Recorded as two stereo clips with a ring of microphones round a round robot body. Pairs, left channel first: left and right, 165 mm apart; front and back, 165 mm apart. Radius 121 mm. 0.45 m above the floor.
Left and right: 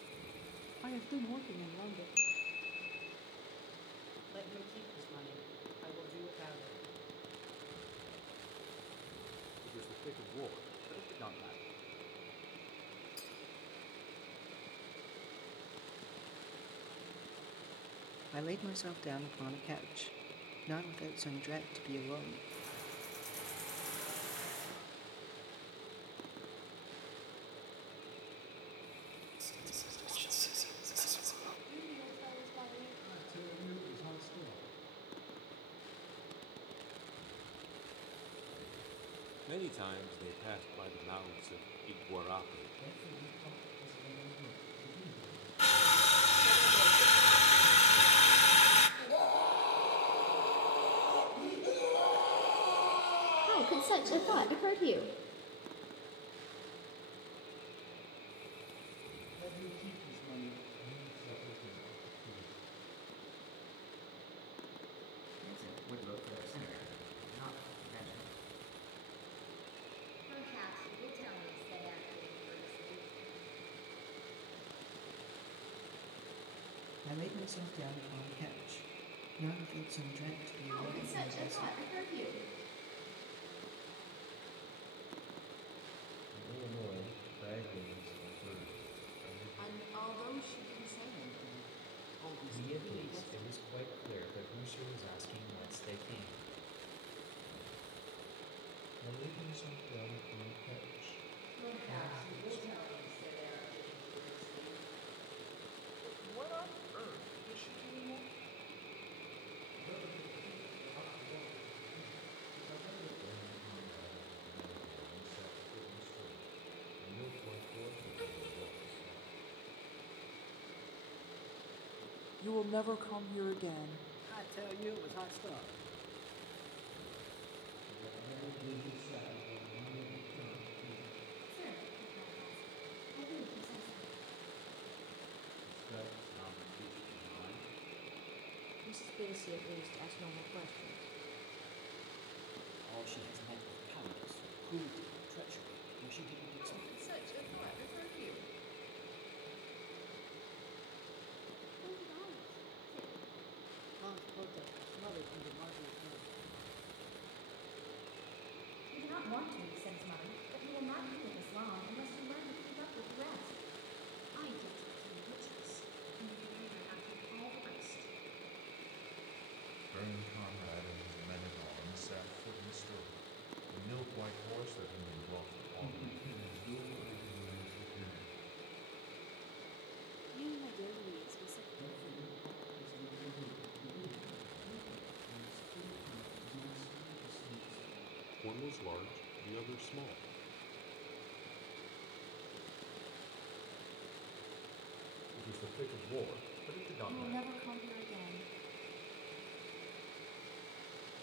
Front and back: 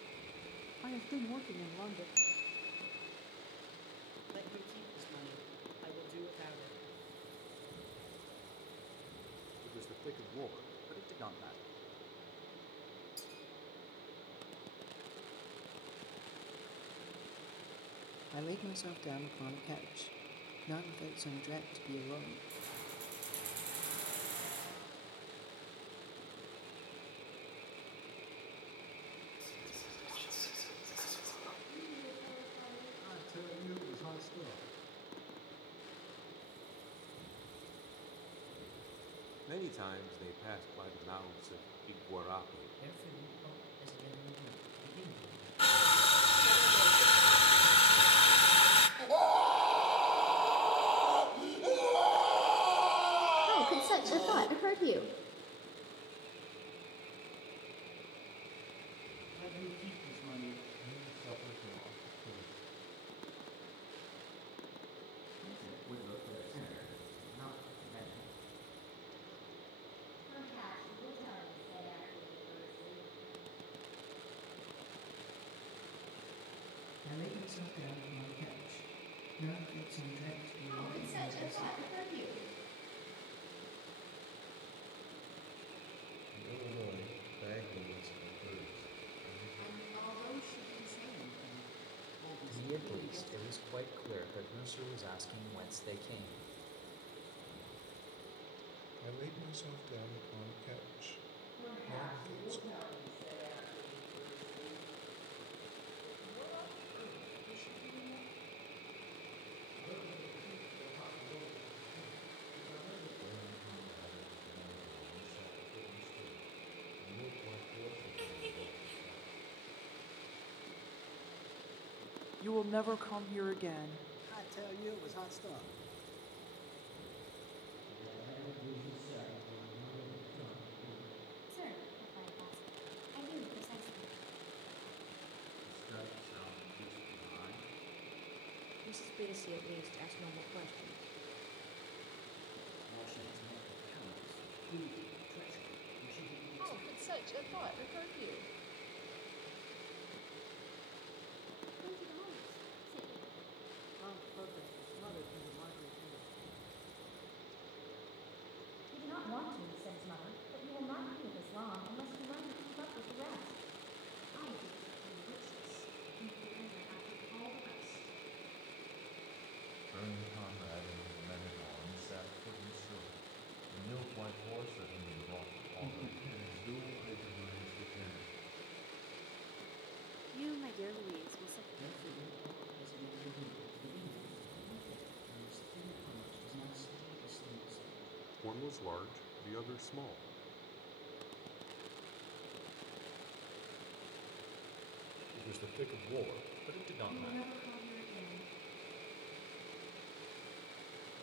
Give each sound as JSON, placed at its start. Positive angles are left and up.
{"t": 0.8, "sound": "a woman speaking", "azimuth_deg": 35, "distance_m": 0.9}
{"t": 2.2, "sound": "a chime", "azimuth_deg": 65, "distance_m": 0.7}
{"t": 4.3, "sound": "a man speaking", "azimuth_deg": -175, "distance_m": 1.4}
{"t": 9.6, "sound": "a man speaking", "azimuth_deg": 140, "distance_m": 1.2}
{"t": 13.2, "sound": "a bell", "azimuth_deg": 65, "distance_m": 8.0}
{"t": 18.3, "sound": "a man speaking", "azimuth_deg": 10, "distance_m": 0.7}
{"t": 22.5, "sound": "keys jangling", "azimuth_deg": 180, "distance_m": 9.5}
{"t": 29.4, "sound": "whispering", "azimuth_deg": -80, "distance_m": 1.0}
{"t": 31.7, "sound": "a woman speaking", "azimuth_deg": -45, "distance_m": 3.5}
{"t": 33.0, "sound": "a man speaking", "azimuth_deg": 70, "distance_m": 5.5}
{"t": 39.5, "sound": "a man speaking", "azimuth_deg": -125, "distance_m": 0.8}
{"t": 42.8, "sound": "a man speaking", "azimuth_deg": 165, "distance_m": 2.0}
{"t": 45.6, "sound": "crushing", "azimuth_deg": 50, "distance_m": 1.1}
{"t": 49.0, "sound": "a scream", "azimuth_deg": 95, "distance_m": 3.0}
{"t": 53.5, "sound": "a woman speaking", "azimuth_deg": 50, "distance_m": 1.2}
{"t": 59.3, "sound": "a man speaking", "azimuth_deg": 100, "distance_m": 4.5}
{"t": 60.8, "sound": "a man speaking", "azimuth_deg": 105, "distance_m": 3.0}
{"t": 65.4, "sound": "a man speaking", "azimuth_deg": -100, "distance_m": 4.5}
{"t": 70.3, "sound": "a woman speaking", "azimuth_deg": -75, "distance_m": 6.0}
{"t": 77.0, "sound": "a man speaking", "azimuth_deg": -45, "distance_m": 3.5}
{"t": 80.7, "sound": "a woman speaking", "azimuth_deg": -125, "distance_m": 4.5}
{"t": 86.3, "sound": "a man speaking", "azimuth_deg": 175, "distance_m": 2.0}
{"t": 89.6, "sound": "a woman speaking", "azimuth_deg": 30, "distance_m": 4.5}
{"t": 92.5, "sound": "a man speaking", "azimuth_deg": 120, "distance_m": 2.0}
{"t": 99.0, "sound": "a man speaking", "azimuth_deg": 145, "distance_m": 2.0}
{"t": 101.6, "sound": "a woman speaking", "azimuth_deg": -75, "distance_m": 8.5}
{"t": 106.0, "sound": "a woman speaking", "azimuth_deg": 10, "distance_m": 2.5}
{"t": 109.8, "sound": "a man speaking", "azimuth_deg": -110, "distance_m": 7.5}
{"t": 113.2, "sound": "a man speaking", "azimuth_deg": -140, "distance_m": 2.0}
{"t": 118.2, "sound": "a giggle", "azimuth_deg": 135, "distance_m": 3.0}
{"t": 122.4, "sound": "a woman speaking", "azimuth_deg": 70, "distance_m": 0.8}
{"t": 124.3, "sound": "a man speaking", "azimuth_deg": 30, "distance_m": 1.4}
{"t": 127.9, "sound": "a man speaking", "azimuth_deg": -135, "distance_m": 8.5}
{"t": 131.5, "sound": "a woman speaking", "azimuth_deg": 135, "distance_m": 4.5}
{"t": 135.7, "sound": "a man speaking", "azimuth_deg": -150, "distance_m": 5.0}
{"t": 138.8, "sound": "a woman speaking", "azimuth_deg": -145, "distance_m": 1.0}
{"t": 142.9, "sound": "a man speaking", "azimuth_deg": -40, "distance_m": 3.5}
{"t": 146.6, "sound": "a woman speaking", "azimuth_deg": 120, "distance_m": 1.8}
{"t": 151.8, "sound": "a woman speaking", "azimuth_deg": 170, "distance_m": 1.5}
{"t": 154.0, "sound": "a man speaking", "azimuth_deg": -70, "distance_m": 0.9}
{"t": 158.9, "sound": "a woman speaking", "azimuth_deg": -90, "distance_m": 1.9}
{"t": 164.3, "sound": "a woman speaking", "azimuth_deg": -90, "distance_m": 5.0}
{"t": 169.9, "sound": "a man speaking", "azimuth_deg": -100, "distance_m": 2.0}
{"t": 175.8, "sound": "a man speaking", "azimuth_deg": 110, "distance_m": 5.5}
{"t": 180.3, "sound": "a woman speaking", "azimuth_deg": 105, "distance_m": 0.8}
{"t": 181.8, "sound": "a man speaking", "azimuth_deg": 150, "distance_m": 9.5}
{"t": 188.4, "sound": "a man speaking", "azimuth_deg": 65, "distance_m": 1.4}
{"t": 195.3, "sound": "a man speaking", "azimuth_deg": 165, "distance_m": 1.7}
{"t": 197.1, "sound": "a woman speaking", "azimuth_deg": -25, "distance_m": 3.0}